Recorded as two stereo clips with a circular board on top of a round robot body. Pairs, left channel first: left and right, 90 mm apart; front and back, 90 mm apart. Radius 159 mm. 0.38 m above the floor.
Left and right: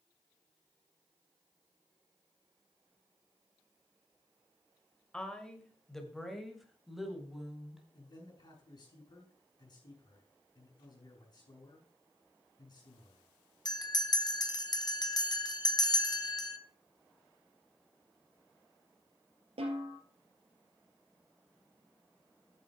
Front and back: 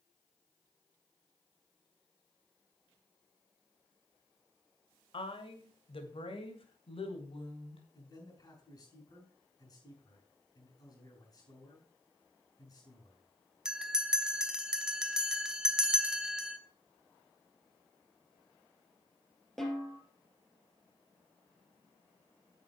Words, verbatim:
I, the brave little wound. And then the path grew steeper and steeper, and Elzevir went slower and slower.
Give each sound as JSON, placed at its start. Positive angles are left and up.
{"t": 5.1, "sound": "a woman speaking", "azimuth_deg": 10, "distance_m": 2.5}
{"t": 7.9, "sound": "a man speaking", "azimuth_deg": 50, "distance_m": 6.5}
{"t": 13.7, "sound": "a bell", "azimuth_deg": 100, "distance_m": 1.5}
{"t": 19.6, "sound": "a snare drum", "azimuth_deg": -85, "distance_m": 3.0}